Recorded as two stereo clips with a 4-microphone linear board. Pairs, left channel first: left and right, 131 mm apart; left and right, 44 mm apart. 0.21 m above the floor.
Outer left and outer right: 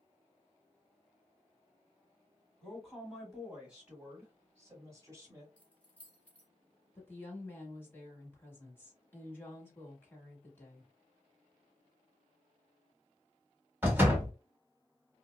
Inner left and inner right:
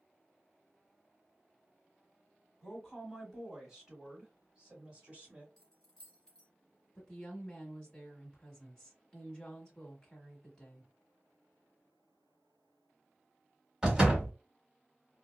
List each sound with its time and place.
2.6 s a woman speaking: 5° left (ahead or behind), 1.7 m; by 5.5 s 25° right (ahead or behind), 1.6 m
5.6 s keys jangling: 10° left (ahead or behind), 0.8 m
7.0 s a woman speaking: 15° left (ahead or behind), 1.0 m
13.8 s a door slam: 15° right (ahead or behind), 1.1 m